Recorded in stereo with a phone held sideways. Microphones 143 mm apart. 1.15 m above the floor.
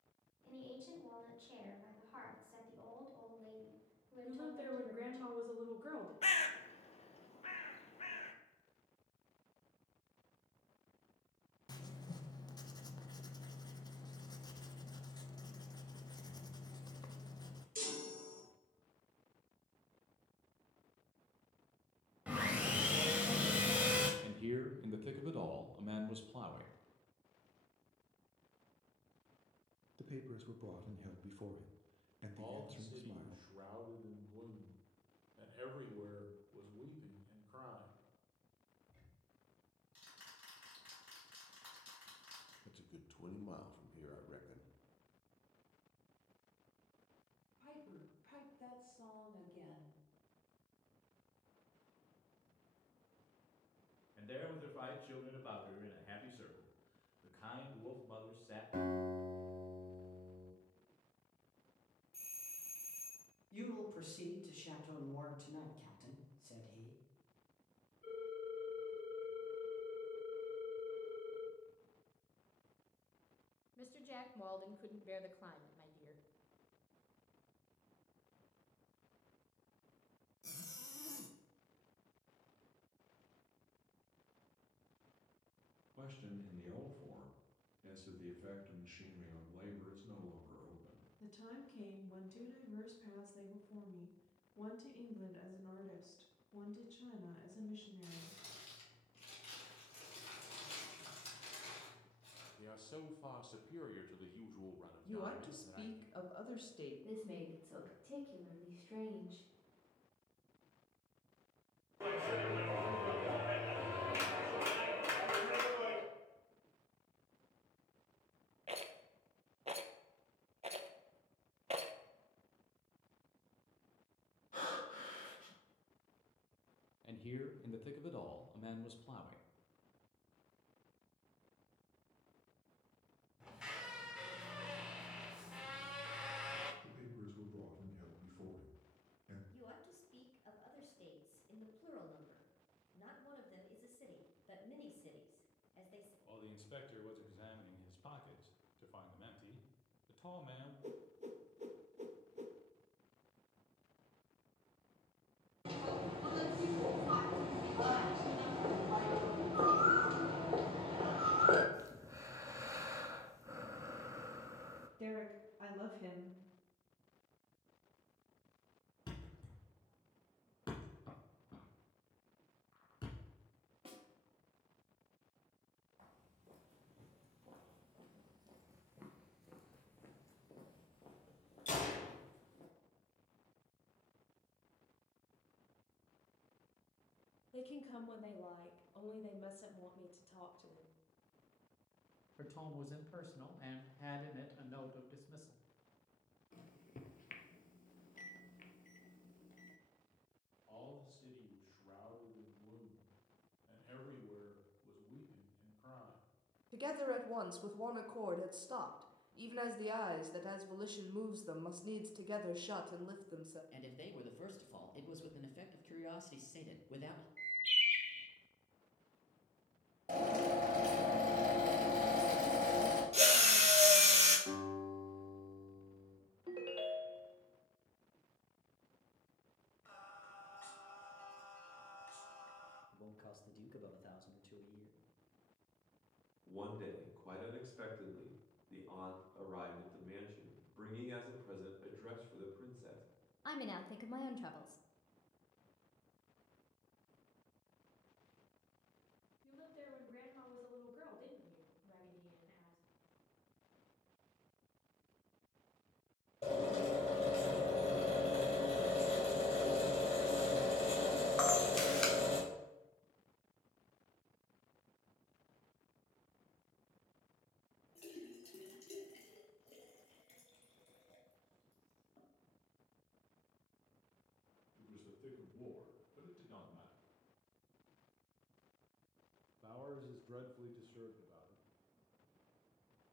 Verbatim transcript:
In the ancient walnut chair by the hearth sat the old, old lady who had lived there when Grandma was a little girl. And here, in the thick of it all, a man was plowing. The papers were brought and held before him, and the all answering the city smile. Was shrouded in gloom, and everywhere was weeping and crying. It's a good twenty miles from here, I reckon. Piper, pipe that song again. And there, with her five children about her in a happy circle, the kind wolf mother sat. You will proceed to Chateau Noir tonight, Captain, said he. Mister Jack Walden couldn't bear the climate, my dear. Question in the old form as to the effect of machinery on labor is no longer open. The time came when two diverse paths lay before me, one to England as an artist, one to China as a missionary. They are so far superior to the usual run of You ought to speak I... of other states. This made it so particularly strange. And here, in the thick of it all, a man was plowing. The papers were brought and held before him. And you ought to speak of other states in the plural number. Not one of them is a city, but many cities, as they say. While the inspector was examining his pockets to find them empty, the tall man... Derek, I love him. They can come when they like, only they mustn't want me to talk to them. Her tone was impersonal and had in it a note of dismissal. All the city was shrouded in gloom, and everywhere was weeping and crying. Together at once, with one accord, had stopped, even as the eyes that as volition moves them must needs together shut and lift themselves. And if they were the first to fall, it was with an effect of curiosity sated, without... Won't cost the Duke above a thousand or two a year. One day, quite unexpectedly, the aunt arrived at the mansion, bringing as a present a dress for the princess. I may now think of my own troubles. You lived there when Grandma was a little girl, didn't you? Raggedy Ann asked. It was the thick of war, but it did not matter. Bowers is dreadfully disturbed about it.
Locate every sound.
0.4 s a woman speaking: 10° right (ahead or behind), 3.5 m
4.2 s a woman speaking: 15° right (ahead or behind), 2.5 m
6.2 s a bird: 50° left (ahead or behind), 0.6 m
11.7 s writing: 30° left (ahead or behind), 0.5 m
17.8 s a chime: 80° right, 1.8 m
22.3 s sawing: 10° right (ahead or behind), 1.4 m
24.2 s a man speaking: 45° right (ahead or behind), 0.8 m
30.0 s a man speaking: 45° right (ahead or behind), 0.7 m
32.4 s a man speaking: 35° right (ahead or behind), 1.3 m
38.9 s ticking: 10° right (ahead or behind), 3 m
42.6 s a man speaking: 40° left (ahead or behind), 0.7 m
47.6 s a woman speaking: 80° left, 1.9 m
54.2 s a man speaking: 15° left (ahead or behind), 1.5 m
58.7 s a guitar: 80° right, 2.5 m
62.1 s a doorbell: 50° right (ahead or behind), 0.6 m
63.5 s a man speaking: 70° left (ahead or behind), 3 m
68.0 s a ringtone: 65° left (ahead or behind), 3.5 m
73.8 s a woman speaking: 15° left (ahead or behind), 0.8 m
80.4 s a zipper: 25° left (ahead or behind), 0.8 m
86.0 s a man speaking: 65° right (ahead or behind), 1.9 m
91.2 s a woman speaking: 55° left (ahead or behind), 1.6 m
98.0 s crumpling: 45° left (ahead or behind), 3 m
102.6 s a man speaking: 30° left (ahead or behind), 0.7 m
105.0 s a woman speaking: 35° left (ahead or behind), 1.0 m
107.0 s a woman speaking: 15° right (ahead or behind), 1.8 m
112.0 s a clap: 20° right (ahead or behind), 1.8 m
118.7 s a rattle: 45° right (ahead or behind), 0.5 m
124.5 s breathing: 65° left (ahead or behind), 2 m
127.0 s a man speaking: 40° left (ahead or behind), 0.7 m
133.4 s a squeak: 5° right (ahead or behind), 0.8 m
136.8 s a man speaking: 65° right (ahead or behind), 1.8 m
139.5 s a woman speaking: 50° left (ahead or behind), 1.6 m
146.2 s a man speaking: 40° left (ahead or behind), 1.0 m
150.8 s a whoosh: 55° right (ahead or behind), 0.5 m
155.7 s a bird: 40° right (ahead or behind), 0.9 m
161.7 s breathing: 20° right (ahead or behind), 0.6 m
165.0 s a woman speaking: 60° right (ahead or behind), 1.2 m
169.1 s a thud: 35° left (ahead or behind), 1.9 m
173.8 s a snare drum: 40° right (ahead or behind), 1.1 m
176.0 s footsteps: 60° right (ahead or behind), 2 m; by 182.7 s 60° left (ahead or behind), 2 m
181.7 s a gunshot: 60° left (ahead or behind), 1.3 m
187.5 s a woman speaking: 45° left (ahead or behind), 0.9 m
192.4 s a man speaking: 20° left (ahead or behind), 1.1 m
196.5 s a microwave: 65° left (ahead or behind), 0.8 m
200.7 s a man speaking: 40° left (ahead or behind), 2.5 m
206.7 s a woman speaking: 30° right (ahead or behind), 0.7 m
213.7 s a man speaking: 60° left (ahead or behind), 0.9 m
217.4 s a bird: 60° right (ahead or behind), 0.9 m
220.1 s a drill: 70° right (ahead or behind), 1.3 m
223.1 s a drill: 50° right (ahead or behind), 1.0 m
224.5 s a guitar: 25° right (ahead or behind), 1.5 m
226.5 s a ringtone: 35° right (ahead or behind), 0.7 m
229.8 s singing: 15° left (ahead or behind), 1.3 m
232.9 s a man speaking: 85° left, 1.0 m
236.5 s a man speaking: 10° right (ahead or behind), 2.5 m
243.4 s a woman speaking: 30° left (ahead or behind), 0.7 m
249.4 s a woman speaking: 75° left (ahead or behind), 2.5 m
256.4 s a drill: 50° left (ahead or behind), 2 m
261.4 s a camera shutter: 5° left (ahead or behind), 1.5 m
267.9 s a splash: 45° left (ahead or behind), 1.5 m
274.8 s a man speaking: 60° left (ahead or behind), 1.9 m
279.6 s a man speaking: 35° right (ahead or behind), 0.5 m